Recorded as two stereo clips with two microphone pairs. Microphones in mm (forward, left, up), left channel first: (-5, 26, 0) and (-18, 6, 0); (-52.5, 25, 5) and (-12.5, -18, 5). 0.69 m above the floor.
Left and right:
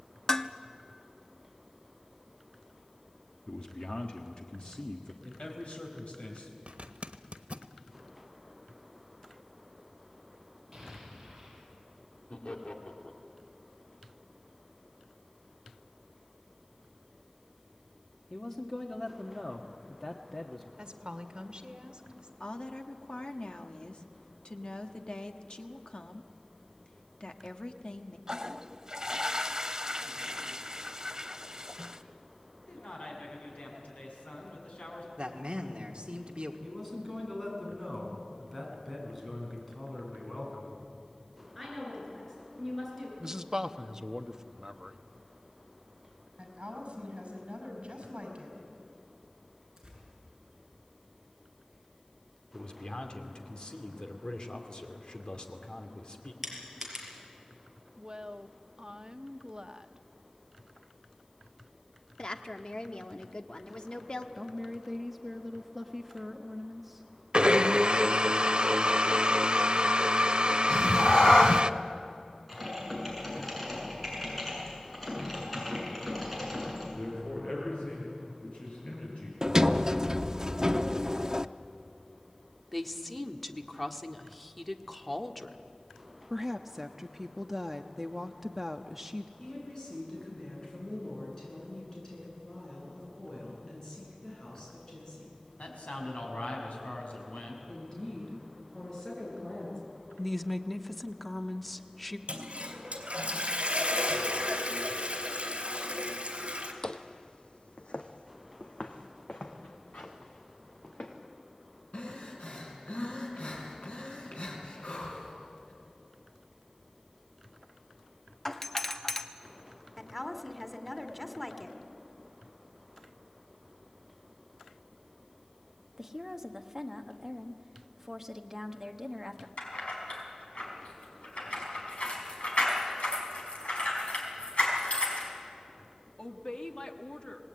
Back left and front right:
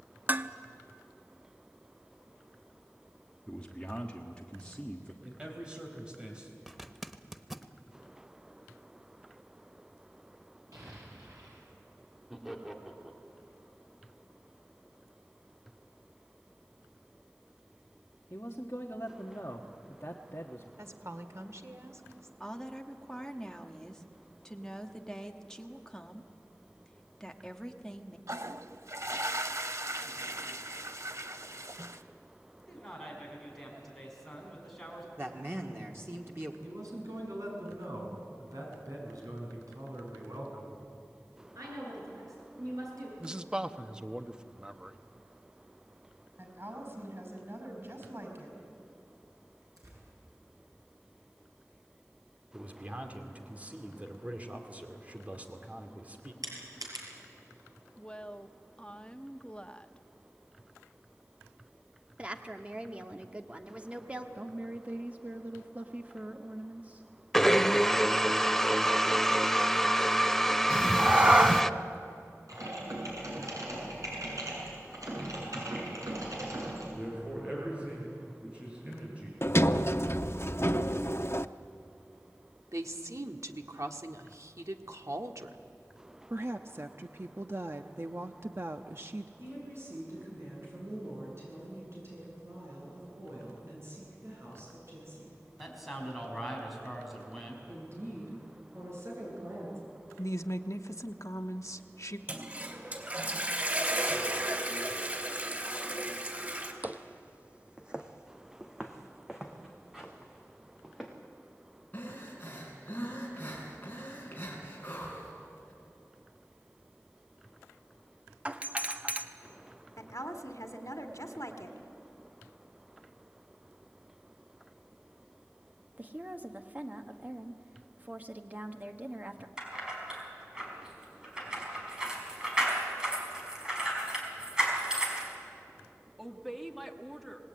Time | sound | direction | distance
0.3 | dishes clattering | straight ahead | 0.7 m
3.5 | a man speaking | 70° left | 1.3 m
5.2 | a man speaking | 25° left | 3 m
6.7 | a zipper | 135° right | 1.0 m
10.7 | an explosion | 50° right | 9 m
12.3 | laughter | 35° left | 2 m
18.3 | a man speaking | 115° left | 1.2 m
20.8 | a woman speaking | 80° right | 1.8 m
22.4 | a woman speaking | 60° left | 1.4 m
28.3 | a toilet flushing | 70° right | 0.8 m
32.7 | a man speaking | 50° left | 6 m
35.2 | a man speaking | 90° right | 1.6 m
36.6 | a man speaking | 30° right | 6.5 m
41.5 | a woman speaking | 30° right | 10 m
43.2 | a man speaking | 105° right | 0.9 m
46.4 | a woman speaking | 90° right | 5.5 m
49.8 | tearing paper | 60° right | 7.5 m
52.5 | a man speaking | 15° left | 2.5 m
56.4 | crushing | 40° right | 5.5 m
58.0 | a woman speaking | 165° right | 1.0 m
62.2 | a woman speaking | 20° left | 1.4 m
64.3 | a woman speaking | 45° right | 1.0 m
67.3 | a blender | 145° right | 0.6 m
70.7 | a cat meowing | 10° left | 1.1 m
72.5 | typing on a keyboard | 25° right | 7 m
77.0 | a man speaking | 25° left | 9.5 m
79.4 | a sliding door | 170° left | 0.6 m
82.7 | a woman speaking | 30° right | 1.4 m
86.3 | a woman speaking | 50° right | 0.7 m
89.4 | a woman speaking | 5° right | 9.5 m
95.6 | a man speaking | 45° left | 5.5 m
97.7 | a woman speaking | 5° right | 9 m
100.2 | a woman speaking | 140° left | 1.0 m
102.3 | a toilet flushing | 105° right | 3 m
106.8 | footsteps | 10° left | 1.2 m
111.9 | breathing | 75° left | 5.5 m
118.5 | a doorbell | 5° right | 1.1 m
120.0 | a woman speaking | 145° left | 2.0 m
126.0 | a woman speaking | 70° right | 1.2 m
129.6 | keys jangling | 30° left | 5 m
136.2 | a woman speaking | 40° left | 1.5 m